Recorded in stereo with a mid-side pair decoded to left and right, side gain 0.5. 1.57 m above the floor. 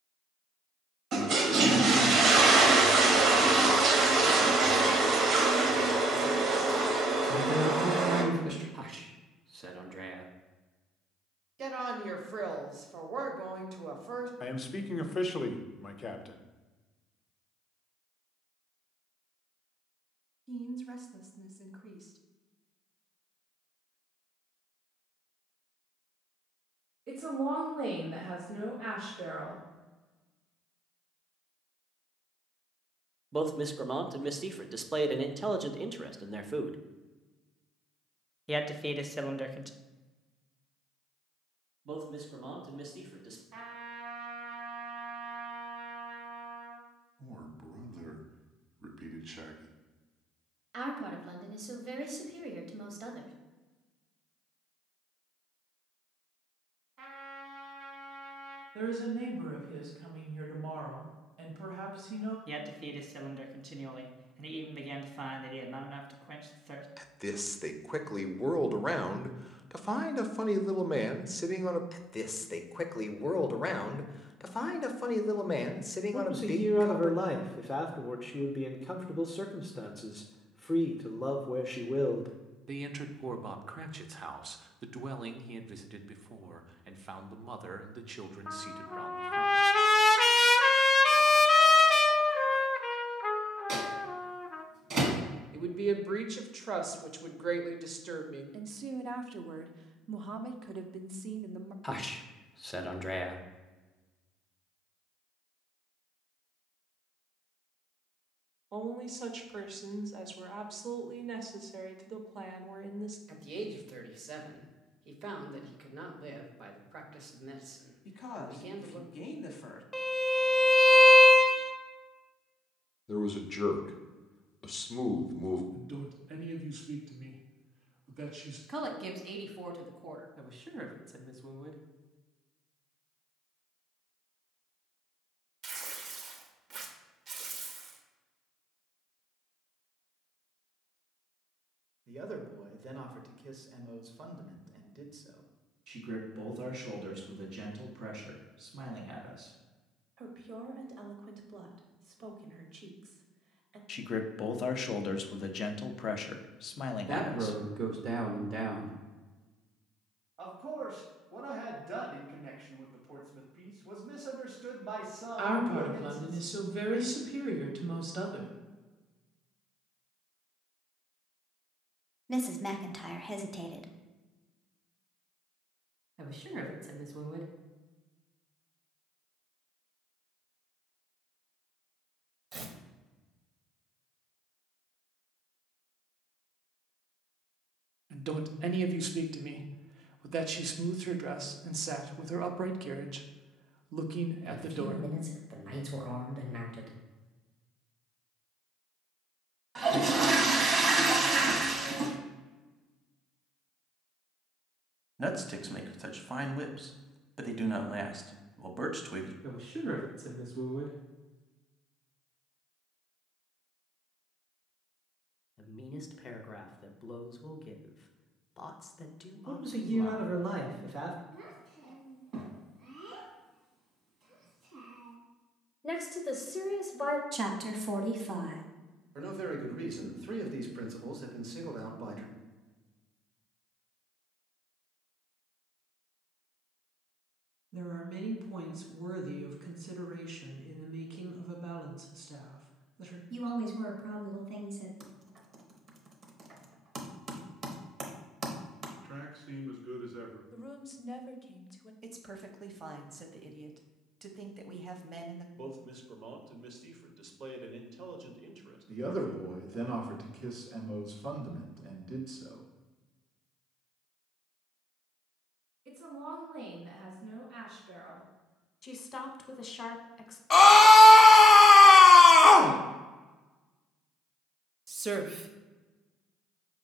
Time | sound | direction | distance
1.1 | a toilet flushing | 65° right | 1.0 m
7.2 | a man speaking | 65° right | 1.2 m
8.7 | a man speaking | 45° right | 0.9 m
11.6 | a woman speaking | 60° right | 0.9 m
14.4 | a man speaking | 40° left | 0.6 m
20.5 | a woman speaking | 35° right | 0.8 m
27.1 | a woman speaking | 65° right | 1.1 m
33.3 | a man speaking | 25° right | 0.5 m
38.5 | a man speaking | straight ahead | 0.5 m
41.9 | a man speaking | 65° right | 1.2 m
43.5 | a trumpet | 70° right | 1.4 m
47.2 | a man speaking | 45° right | 0.9 m
50.7 | a woman speaking | 60° right | 1.0 m
57.0 | a trumpet | 70° right | 1.4 m
58.8 | a woman speaking | 70° right | 1.3 m
62.5 | a man speaking | 50° right | 1.0 m
67.0 | a man speaking | straight ahead | 0.5 m
71.9 | a man speaking | 20° left | 0.6 m
76.1 | a man speaking | 10° left | 0.5 m
82.7 | a man speaking | 40° right | 0.5 m
88.5 | a trumpet | 20° left | 0.5 m
93.7 | a microwave | 60° right | 1.3 m
95.5 | a woman speaking | 50° right | 0.7 m
98.5 | a woman speaking | 60° right | 0.5 m
101.8 | a man speaking | 5° left | 0.7 m
108.7 | a woman speaking | 60° right | 0.8 m
113.3 | a man speaking | 65° right | 0.9 m
118.0 | a woman speaking | 65° left | 0.6 m
119.9 | a violin | 5° left | 0.6 m
123.1 | a man speaking | 35° left | 0.6 m
125.7 | a man speaking | 70° right | 1.7 m
128.7 | a woman speaking | 45° right | 0.9 m
130.4 | a man speaking | 40° right | 0.9 m
135.6 | tearing paper | 50° right | 0.7 m
142.1 | a man speaking | 60° right | 0.8 m
145.9 | a man speaking | 65° right | 1.4 m
150.2 | a woman speaking | 65° right | 1.0 m
153.9 | a man speaking | 55° left | 0.5 m
157.1 | a man speaking | 60° right | 0.7 m
160.4 | a man speaking | 60° right | 1.0 m
165.4 | a woman speaking | 70° right | 1.2 m
172.3 | a woman speaking | 5° left | 0.7 m
176.2 | a man speaking | 60° right | 1.2 m
182.5 | tearing paper | 45° right | 0.8 m
188.1 | a man speaking | 65° right | 0.6 m
194.4 | a man speaking | 60° right | 0.9 m
199.8 | a toilet flushing | 40° right | 0.9 m
205.2 | a man speaking | 25° right | 0.7 m
209.4 | a man speaking | 65° right | 1.6 m
215.6 | a woman speaking | 40° left | 0.7 m
219.5 | a man speaking | 65° right | 1.3 m
221.3 | a child speaking | 70° right | 1.5 m
225.8 | a woman speaking | 15° left | 0.6 m
227.3 | a woman speaking | 45° right | 0.9 m
229.2 | a man speaking | 70° right | 0.9 m
237.7 | a woman speaking | 60° right | 1.3 m
243.3 | a woman speaking | 65° right | 1.5 m
245.0 | typing on a keyboard | 50° right | 0.8 m
249.0 | a man speaking | 65° right | 1.3 m
250.5 | a woman speaking | 25° left | 0.7 m
252.0 | a woman speaking | 40° right | 0.8 m
255.6 | a man speaking | 60° right | 0.8 m
258.9 | a man speaking | 70° right | 1.6 m
265.9 | a woman speaking | 65° right | 1.4 m
268.8 | a woman speaking | 40° left | 0.7 m
270.5 | a scream | 40° left | 0.5 m
274.9 | a woman speaking | 35° right | 0.7 m